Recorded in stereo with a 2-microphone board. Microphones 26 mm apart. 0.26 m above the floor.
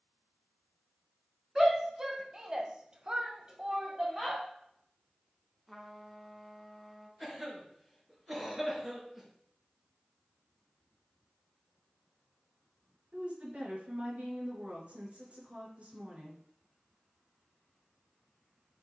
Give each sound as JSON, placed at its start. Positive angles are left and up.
{"t": 1.6, "sound": "a shout", "side_deg": -20, "distance_m": 2.5}
{"t": 5.7, "sound": "a trumpet", "side_deg": 5, "distance_m": 1.6}
{"t": 7.2, "sound": "a cough", "side_deg": -5, "distance_m": 4.0}
{"t": 13.1, "sound": "a woman speaking", "side_deg": -60, "distance_m": 4.0}